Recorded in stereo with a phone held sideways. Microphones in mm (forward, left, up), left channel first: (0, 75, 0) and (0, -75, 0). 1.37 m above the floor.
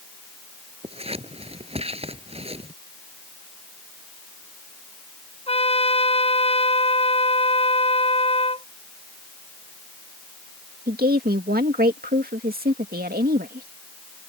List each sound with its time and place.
0.8 s scissors: 40° right (ahead or behind)
5.5 s a trumpet: 40° left (ahead or behind)
10.9 s a woman speaking: 85° right